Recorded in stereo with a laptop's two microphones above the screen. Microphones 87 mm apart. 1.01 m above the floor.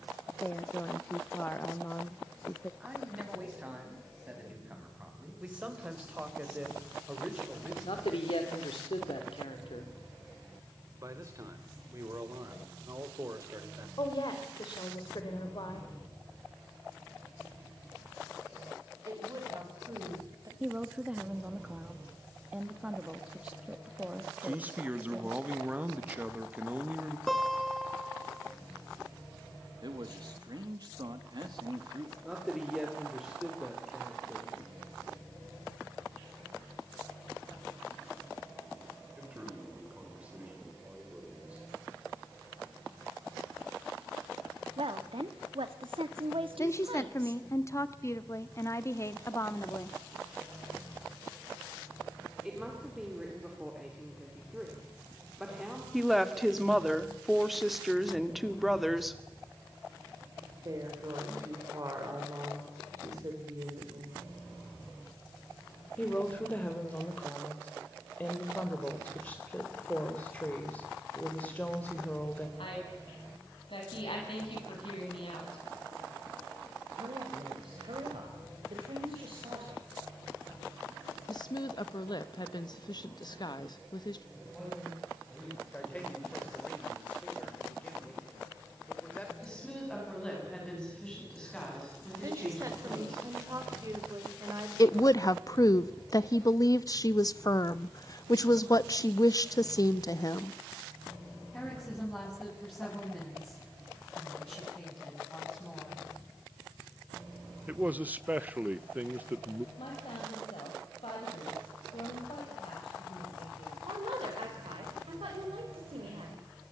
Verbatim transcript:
They are going too far, Armand, she said. I never waste time, said the newcomer promptly. We sometimes talk as if original music... Not that he yet understood that character. By this time, we were alarmed. All four started bending. Oh, yes, Fischl whispered in reply. It would have proved. He rode through the heavens on the clouds, and the thunderbolts which split the forest. Two spheres revolving around each other can only rem... There was a strange thought passing through. Not that he yet understood that character. Well, then, what's the sense in wasting Then she sent for me and talked beautifully, and I behaved abominably. It must have been written before eighteen fifty-three. But how? He left his mother, four sisters, and two brothers. They are going too far, Armand, she said vehemently. He rode through the heavens on the clouds, and the thunderbolts which split the forest trees. It was the stones he hurled and... I... Becky, I thank you for hearing me out. Hurry up, Luce. Hurry up. The trees just salty. His smooth upper lip had been sufficient disguise with his... D'Artagnan placed the ring in his finger and began waiting. It was that... His smooth upper lip had been sufficient disguise with his... Then she sent for me and talked beautifully, and I... It would have proved that he believed she was firm, which was what she wished to seem to him. Paroxysm lasted for several minutes, and then she fainted once more. It was especially things that moved. Mike found himself, by degrees, growing quite attached to Louis St. John. Oh, Mother, I cried. I thought you liked to see me happy.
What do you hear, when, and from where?
0.4 s a woman speaking: 25° left (ahead or behind), 0.9 m
2.8 s a man speaking: 15° right (ahead or behind), 7.5 m
5.4 s a man speaking: 15° right (ahead or behind), 5.5 m
7.8 s a man speaking: 75° left (ahead or behind), 3.5 m
11.0 s a man speaking: 35° right (ahead or behind), 3 m
14.0 s a woman speaking: 55° left (ahead or behind), 3.5 m
19.1 s a woman speaking: 40° right (ahead or behind), 5.5 m
20.6 s a woman speaking: 15° right (ahead or behind), 1.7 m
24.4 s a man speaking: 15° right (ahead or behind), 1.3 m
27.3 s a guitar: centre (ahead or behind), 3 m
29.8 s a man speaking: 50° right (ahead or behind), 2.0 m
32.2 s a man speaking: 5° right (ahead or behind), 4 m
39.2 s a man speaking: 15° right (ahead or behind), 5.5 m
44.8 s a woman speaking: 80° right, 2 m
46.6 s a woman speaking: 35° left (ahead or behind), 1.7 m
52.4 s a woman speaking: 5° right (ahead or behind), 3 m
55.9 s a woman speaking: centre (ahead or behind), 2 m
60.6 s a woman speaking: 40° right (ahead or behind), 4.5 m
66.0 s a woman speaking: 15° left (ahead or behind), 3.5 m
72.6 s a woman speaking: 70° left (ahead or behind), 8 m
77.0 s a woman speaking: 75° right (ahead or behind), 5 m
81.3 s a woman speaking: 50° left (ahead or behind), 1.4 m
84.3 s a man speaking: 5° right (ahead or behind), 7 m
85.7 s a man speaking: 15° left (ahead or behind), 4.5 m
89.4 s a woman speaking: 10° left (ahead or behind), 9.5 m
92.2 s a woman speaking: 40° right (ahead or behind), 5 m
94.8 s a woman speaking: 40° left (ahead or behind), 1.0 m
101.5 s a woman speaking: 15° left (ahead or behind), 8.5 m
107.7 s a man speaking: 15° right (ahead or behind), 0.8 m
109.8 s a woman speaking: 80° left, 5 m
113.8 s a woman speaking: 85° right, 5.5 m